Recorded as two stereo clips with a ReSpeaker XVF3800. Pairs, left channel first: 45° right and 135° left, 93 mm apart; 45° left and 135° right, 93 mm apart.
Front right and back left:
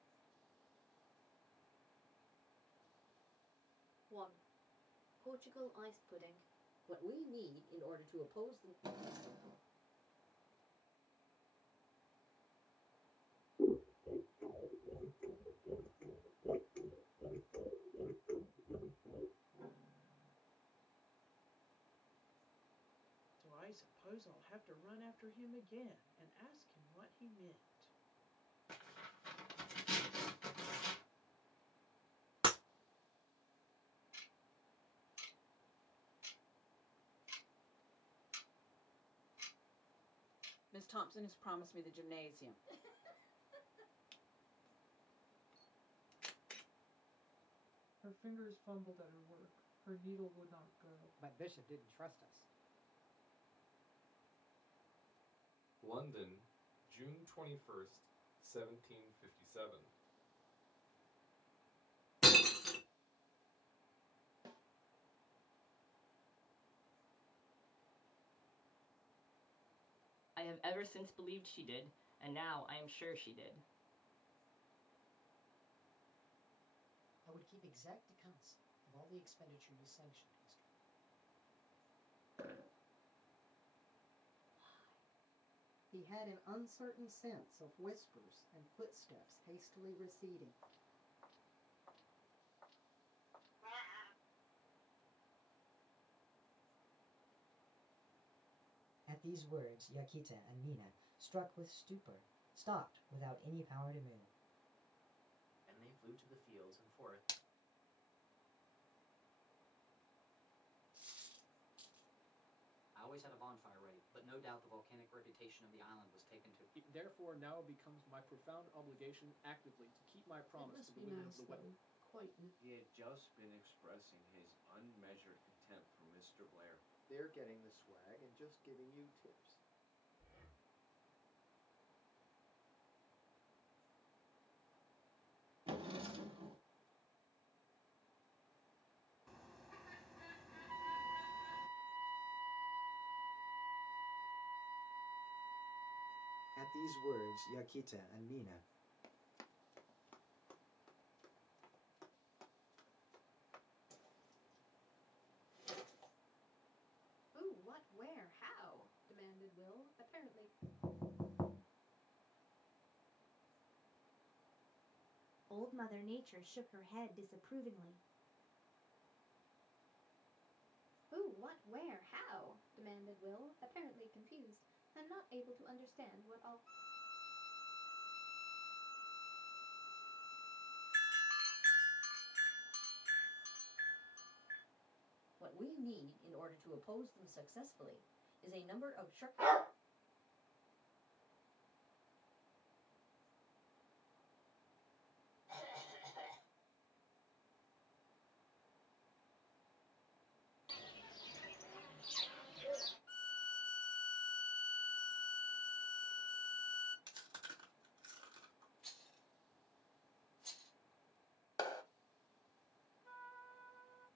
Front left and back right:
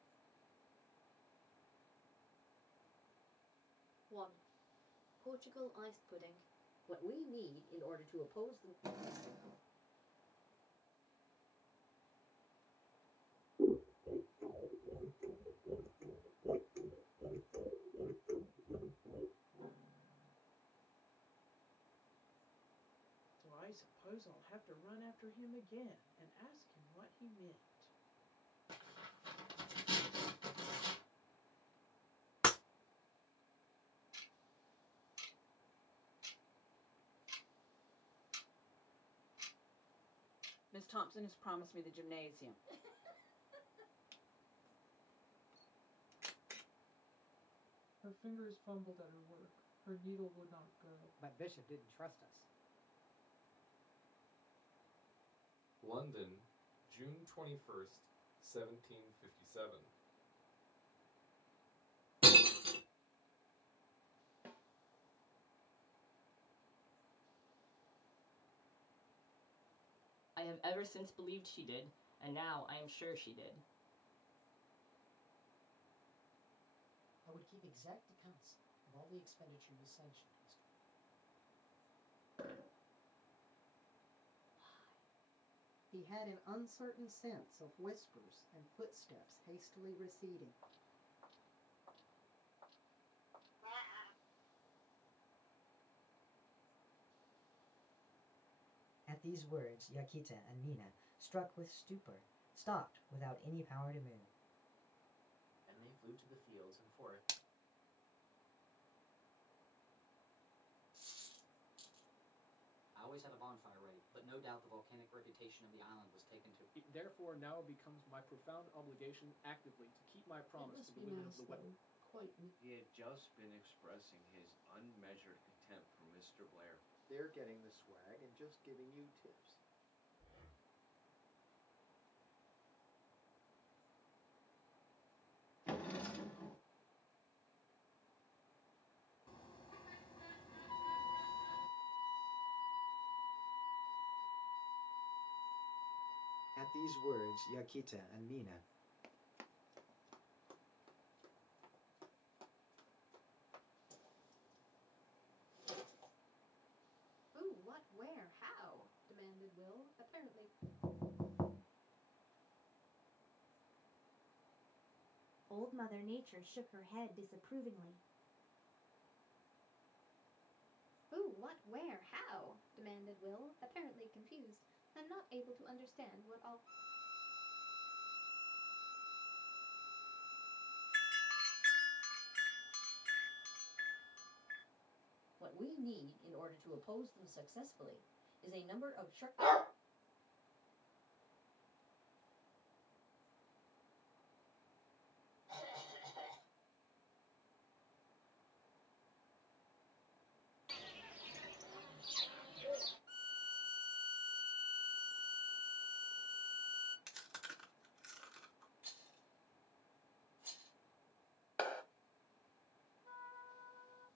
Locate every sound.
4.1 s a woman speaking: 165° right, 2 m
6.9 s a woman speaking: 100° left, 1.6 m
8.8 s a drawer: straight behind, 0.6 m
13.6 s scissors: 110° right, 0.6 m
19.5 s a piano: 155° right, 3 m
23.4 s a woman speaking: 50° left, 0.9 m
28.7 s tearing paper: 125° right, 2 m
32.4 s breaking glass: 125° left, 1.2 m
34.1 s ticking: 170° right, 1.6 m
40.7 s a woman speaking: 5° right, 1.1 m
42.6 s a giggle: 95° right, 1.4 m
44.1 s a camera shutter: 110° right, 0.9 m
48.0 s a woman speaking: 160° right, 2.5 m
51.2 s a man speaking: 85° left, 0.9 m
55.8 s a man speaking: 160° right, 2 m
62.2 s breaking glass: 135° right, 1.3 m
64.5 s a snare drum: 160° left, 0.8 m
70.4 s a woman speaking: 25° left, 1.0 m
77.2 s a man speaking: 140° right, 2 m
82.4 s a dropped coin: 165° right, 2 m
84.6 s whispering: 175° left, 0.9 m
85.9 s a woman speaking: 175° right, 2 m
90.6 s footsteps: 155° right, 2.5 m; by 93.5 s 115° right, 2.5 m
93.6 s a cat meowing: 130° right, 2.5 m
99.1 s a man speaking: 115° left, 1.6 m
105.7 s a man speaking: 140° right, 2.5 m
107.3 s a splash: 90° right, 0.6 m
110.9 s a dropped coin: 150° right, 1.8 m
113.0 s a man speaking: 130° right, 2.5 m
116.8 s a man speaking: 85° left, 0.8 m
120.6 s a woman speaking: 135° right, 2 m
122.6 s a man speaking: 170° left, 1.5 m
127.1 s a man speaking: 85° right, 0.9 m
130.2 s breathing: 155° right, 2.5 m
135.7 s a drawer: 115° left, 0.8 m
139.3 s a bird: 45° left, 0.9 m
140.7 s a trumpet: 65° left, 0.6 m
146.6 s a man speaking: 25° right, 0.9 m
149.0 s running footsteps: 50° right, 0.5 m; by 153.6 s 140° right, 2.5 m
153.9 s a whoosh: 130° right, 2 m
157.3 s a woman speaking: 100° right, 1.8 m
160.6 s knocking: straight ahead, 1.2 m
165.5 s a woman speaking: 140° right, 1.0 m
171.1 s a woman speaking: 155° left, 1.0 m
176.7 s a violin: 130° right, 2 m
180.9 s a doorbell: 110° left, 1.6 m
185.4 s a woman speaking: 155° right, 1.8 m
189.4 s a dog barking: 155° right, 2.5 m
195.5 s a cough: 150° right, 2.5 m
200.7 s footsteps: 35° right, 0.7 m; by 203.0 s 140° right, 1.4 m
203.1 s a violin: 115° right, 1.5 m
207.1 s chewing: 145° left, 1.1 m
208.8 s a rattle: 120° right, 1.4 m
211.6 s a clap: 25° right, 1.0 m
213.0 s a trumpet: 140° right, 2 m